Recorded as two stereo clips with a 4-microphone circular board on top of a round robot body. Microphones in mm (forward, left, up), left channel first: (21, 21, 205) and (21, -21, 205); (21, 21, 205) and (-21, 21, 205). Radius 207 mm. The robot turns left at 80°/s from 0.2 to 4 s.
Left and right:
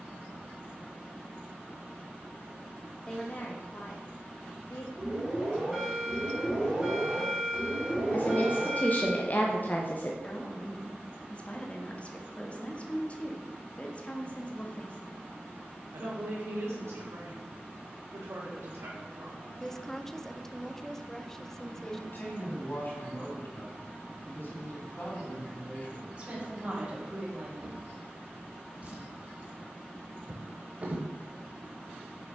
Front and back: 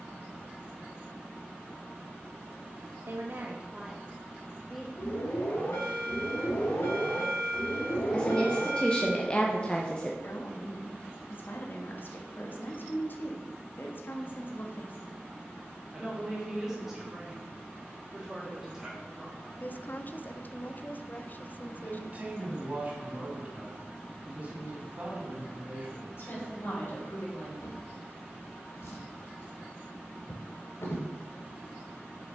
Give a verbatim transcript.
Stay on there. As an institution, it advertises it. Oh, in spite of their nondescript clothes. Nice room, too. Good, strong, sensible kids. I don't believe he is considering retorted the detective promptly. He was conscious of a tumultuous rush of sensation. This pain in the Washington overtime because it was a positive information. Smith nodded approvingly.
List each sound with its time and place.
3.1 s a woman speaking: 160° left, 1.0 m; by 4.9 s 85° left, 1.0 m
5.0 s an alarm: 10° right, 3.5 m
8.1 s a woman speaking: 60° left, 1.2 m
10.2 s a woman speaking: 30° left, 1.8 m
15.9 s a woman speaking: 105° right, 2 m
19.6 s a woman speaking: 15° left, 0.9 m
21.7 s a man speaking: 125° left, 3.5 m
26.2 s a woman speaking: 30° right, 3.5 m
27.6 s a drawer: 35° right, 0.9 m